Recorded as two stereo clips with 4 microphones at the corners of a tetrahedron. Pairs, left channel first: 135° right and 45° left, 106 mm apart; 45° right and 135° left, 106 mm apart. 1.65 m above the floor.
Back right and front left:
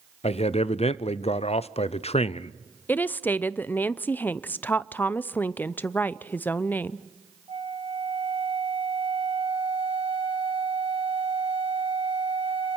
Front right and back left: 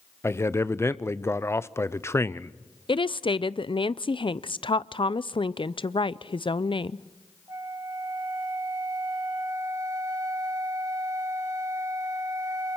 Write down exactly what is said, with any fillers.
I had evidently got off by the train. It is stated that Nancy Hanks taught Thomas Lincoln to write his own name.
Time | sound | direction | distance
0.2 | a man speaking | 110° right | 0.6 m
2.9 | a woman speaking | 65° right | 0.5 m
7.5 | a flute | 80° left | 1.4 m